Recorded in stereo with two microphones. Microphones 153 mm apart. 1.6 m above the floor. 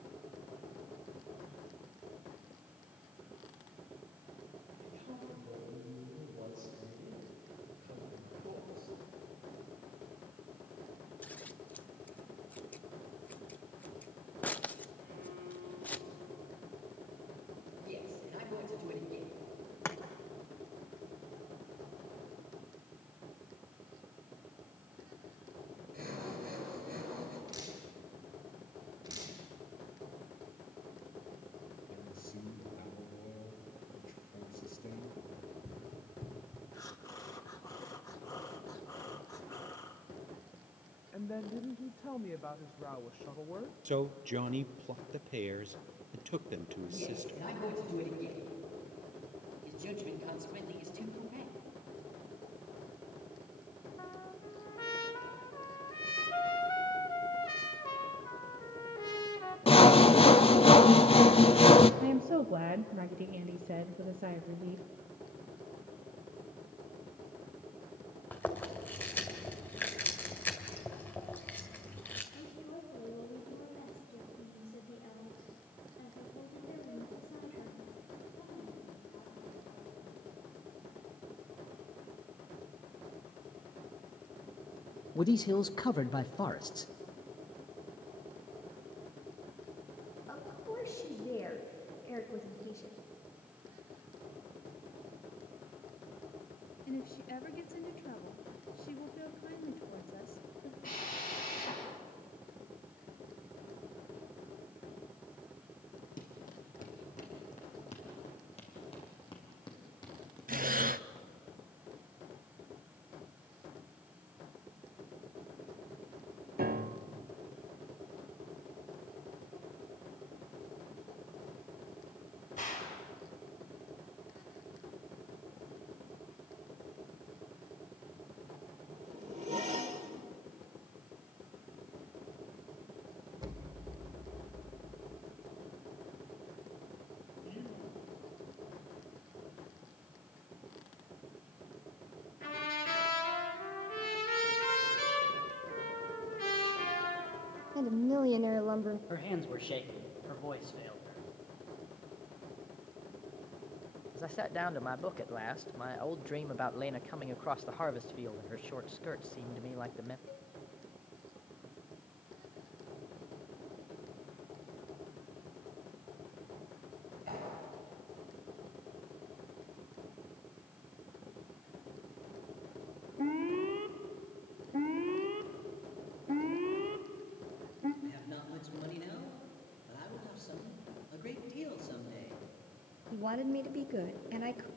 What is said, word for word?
And then didn't he tell me about his row with Shuttleworth? So Johnny plucked the pears and took them to his yes, sister. And I'm going to do it again. His judgment, consequently, is too correct. I am so glad, Raggedy Andy said with a sigh of relief. Were these hills covered by forests? Of course she's there. Eric was impatient. And if she ever gets into trouble, she will feel kindly towards us. And a millionaire lumber. Her hands were shaking. Her voice failed her. As I sat down to my book at last, my old dream about Lena coming across the harvest field in her short skirt seemed to me like the... Me- He wanted me to be good, and I could.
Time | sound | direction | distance
4.8 | a man speaking | 55° right (ahead or behind) | 9 m
11.2 | scissors | 10° left (ahead or behind) | 0.6 m
15.0 | a violin | 85° right | 7 m
17.8 | a man speaking | 75° right (ahead or behind) | 7 m
19.9 | chopping | 15° left (ahead or behind) | 1.4 m
25.9 | sawing | 80° right | 7 m
27.5 | dripping | 25° right (ahead or behind) | 4 m
31.9 | a man speaking | 70° left (ahead or behind) | 3 m
35.4 | running footsteps | 10° left (ahead or behind) | 1.8 m
36.7 | breathing | 20° left (ahead or behind) | 1.3 m
41.1 | a woman speaking | 10° left (ahead or behind) | 0.6 m
43.9 | a man speaking | 55° right (ahead or behind) | 0.6 m
46.9 | a man speaking | 80° left | 8.5 m
49.6 | a man speaking | 65° right (ahead or behind) | 3.5 m
54.0 | a trumpet | 30° left (ahead or behind) | 1.7 m
59.7 | sawing | 40° left (ahead or behind) | 0.7 m
62.0 | a woman speaking | 65° right (ahead or behind) | 0.7 m
68.3 | chewing | 10° left (ahead or behind) | 2 m
72.3 | a woman speaking | 90° left | 3 m
78.3 | a woman speaking | 30° left (ahead or behind) | 9 m
85.2 | a man speaking | 30° left (ahead or behind) | 0.5 m
90.3 | a woman speaking | 20° left (ahead or behind) | 2.5 m
96.9 | a woman speaking | 75° left (ahead or behind) | 1.4 m
100.8 | a drill | 65° left (ahead or behind) | 8.5 m
106.2 | running footsteps | 65° left (ahead or behind) | 4 m
110.5 | breathing | 65° right (ahead or behind) | 0.7 m
116.6 | a piano | 80° right | 0.5 m
122.6 | a gunshot | 60° left (ahead or behind) | 4.5 m
128.9 | a zipper | 55° right (ahead or behind) | 2.5 m
133.4 | an explosion | 25° right (ahead or behind) | 1.5 m
137.4 | a man speaking | 80° left | 4 m
142.4 | a trumpet | 70° left (ahead or behind) | 9 m
147.8 | a woman speaking | 25° right (ahead or behind) | 0.6 m
149.1 | a man speaking | 35° left (ahead or behind) | 1.9 m
154.2 | a man speaking | 5° left (ahead or behind) | 0.5 m
160.3 | a cowbell | 80° left | 1.4 m
167.3 | a clap | 85° right | 9.5 m
173.2 | an alarm | 55° right (ahead or behind) | 1.5 m
178.0 | a man speaking | 85° left | 4 m
183.1 | a woman speaking | 70° right (ahead or behind) | 1.1 m